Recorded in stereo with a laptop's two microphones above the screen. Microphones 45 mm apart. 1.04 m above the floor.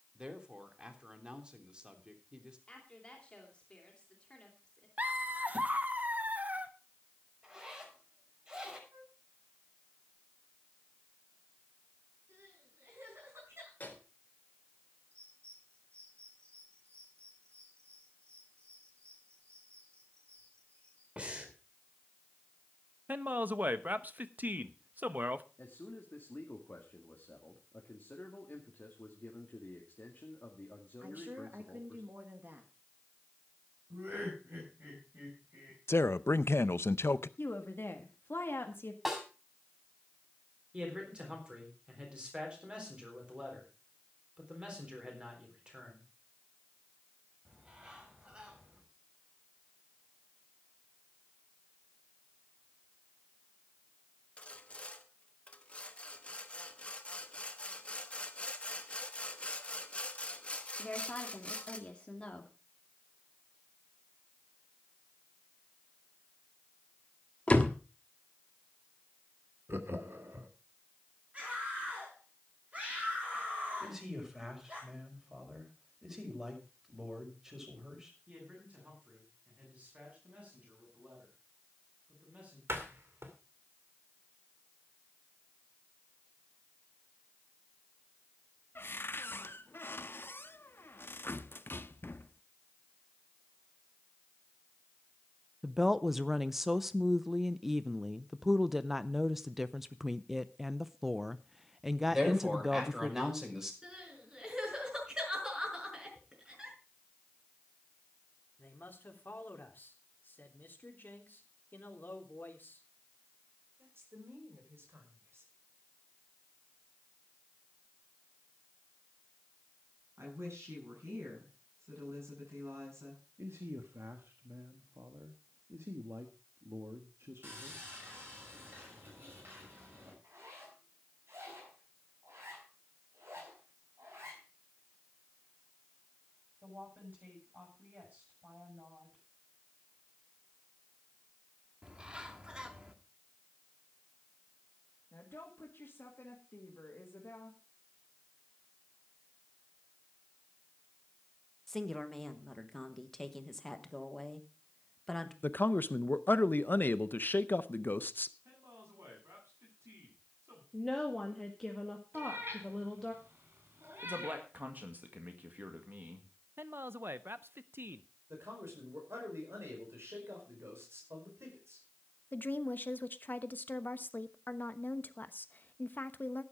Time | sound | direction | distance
0.1 | a woman speaking | 20° right (ahead or behind) | 3 m
2.7 | a woman speaking | 25° left (ahead or behind) | 2.5 m
5.0 | laughter | 35° right (ahead or behind) | 0.7 m
7.4 | a zipper | 20° right (ahead or behind) | 6 m
8.9 | a flute | 65° right (ahead or behind) | 8 m
12.3 | crying | 75° right (ahead or behind) | 7 m
13.8 | a microwave | 40° left (ahead or behind) | 4 m
15.1 | a bird | 70° right (ahead or behind) | 8.5 m
21.2 | breathing | 30° right (ahead or behind) | 3 m
23.1 | a man speaking | 40° right (ahead or behind) | 1.0 m
25.6 | a man speaking | 45° left (ahead or behind) | 2 m
31.0 | a woman speaking | 45° right (ahead or behind) | 1.3 m
33.9 | laughter | 55° right (ahead or behind) | 5 m
35.9 | a man speaking | 70° left (ahead or behind) | 0.5 m
37.4 | a woman speaking | 60° left (ahead or behind) | 1.5 m
39.0 | a snare drum | 5° right (ahead or behind) | 6 m
40.7 | a man speaking | 25° right (ahead or behind) | 4 m
47.5 | a bird | 25° right (ahead or behind) | 5 m
54.4 | sawing | 30° left (ahead or behind) | 1.0 m
60.8 | a woman speaking | 20° left (ahead or behind) | 2.5 m
67.5 | a door slam | 30° left (ahead or behind) | 1.2 m
69.7 | laughter | 65° right (ahead or behind) | 1.9 m
71.3 | a scream | 30° right (ahead or behind) | 3 m
73.8 | a man speaking | 10° right (ahead or behind) | 5.5 m
78.3 | a man speaking | 35° right (ahead or behind) | 6.5 m
82.7 | a door slam | 70° right (ahead or behind) | 2.5 m
88.8 | a cupboard door | 55° left (ahead or behind) | 0.7 m
95.6 | a woman speaking | 5° right (ahead or behind) | 0.6 m
102.1 | a woman speaking | 10° right (ahead or behind) | 5.5 m
103.8 | crying | 20° right (ahead or behind) | 5.5 m
108.6 | a man speaking | 45° left (ahead or behind) | 3 m
113.8 | a woman speaking | 65° right (ahead or behind) | 5 m
120.2 | a woman speaking | 80° right | 8.5 m
123.4 | a man speaking | 80° right | 1.3 m
127.4 | sawing | 55° right (ahead or behind) | 7 m
130.2 | a zipper | 90° right | 6 m
136.6 | a woman speaking | 45° right (ahead or behind) | 7 m
141.8 | a bird | 20° right (ahead or behind) | 1.0 m
145.1 | a woman speaking | 65° left (ahead or behind) | 2.0 m
151.7 | a woman speaking | 10° left (ahead or behind) | 1.2 m
155.4 | a man speaking | 50° left (ahead or behind) | 0.5 m
158.4 | a man speaking | 80° right | 8.5 m
160.7 | a woman speaking | 5° left (ahead or behind) | 1.8 m
162.1 | a cat meowing | 60° right (ahead or behind) | 2.5 m
164.0 | a man speaking | 40° right (ahead or behind) | 1.9 m
166.6 | a man speaking | 60° right (ahead or behind) | 0.6 m
168.3 | a man speaking | 75° right (ahead or behind) | 5 m
172.3 | a woman speaking | 45° left (ahead or behind) | 1.1 m